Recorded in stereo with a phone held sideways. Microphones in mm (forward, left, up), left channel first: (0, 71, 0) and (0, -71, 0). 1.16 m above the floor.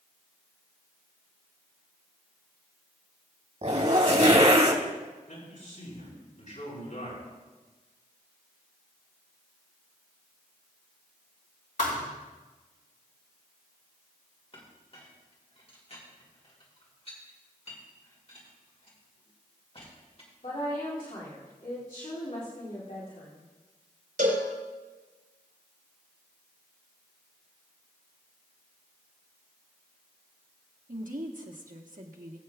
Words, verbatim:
Empty seat to show who died. But I am tired. It surely must be your bedtime. Indeed, sister, said Beauty.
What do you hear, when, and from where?
3.6 s a zipper: 55° right (ahead or behind), 1.3 m
5.3 s a man speaking: 70° left (ahead or behind), 6 m
11.8 s a thud: 70° left (ahead or behind), 2.5 m
14.5 s a clink: 45° left (ahead or behind), 2 m
20.4 s a woman speaking: 65° left (ahead or behind), 3 m
24.2 s a cowbell: 85° right, 4 m
30.9 s a woman speaking: 75° right (ahead or behind), 1.3 m